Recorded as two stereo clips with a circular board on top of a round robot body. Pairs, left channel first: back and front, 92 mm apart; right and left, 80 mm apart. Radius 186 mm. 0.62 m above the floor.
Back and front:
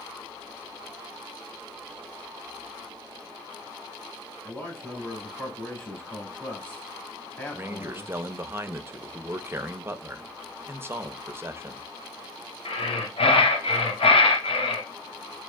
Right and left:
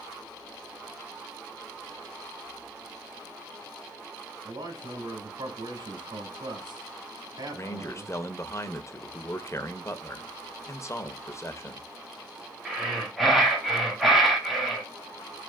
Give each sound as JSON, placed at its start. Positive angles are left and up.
{"t": 4.4, "sound": "a man speaking", "azimuth_deg": 115, "distance_m": 2.0}
{"t": 7.5, "sound": "a man speaking", "azimuth_deg": -55, "distance_m": 0.8}
{"t": 12.7, "sound": "breathing", "azimuth_deg": 180, "distance_m": 1.2}